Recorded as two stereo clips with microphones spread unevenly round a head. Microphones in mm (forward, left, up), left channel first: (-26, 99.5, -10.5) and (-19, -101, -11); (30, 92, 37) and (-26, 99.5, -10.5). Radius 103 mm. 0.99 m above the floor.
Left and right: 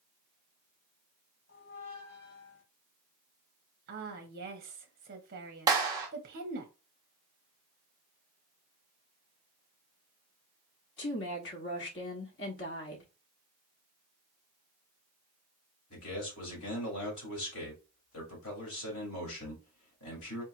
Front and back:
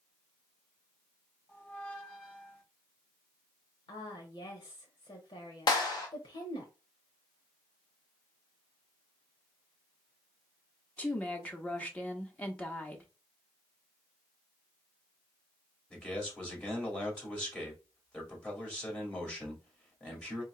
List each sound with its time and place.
1.5 s a squeak: 45° left, 2 m
3.9 s a woman speaking: 65° right, 1.0 m
5.7 s a clap: 15° right, 1.0 m
11.0 s a woman speaking: 90° left, 1.2 m
15.9 s a man speaking: 65° left, 2.5 m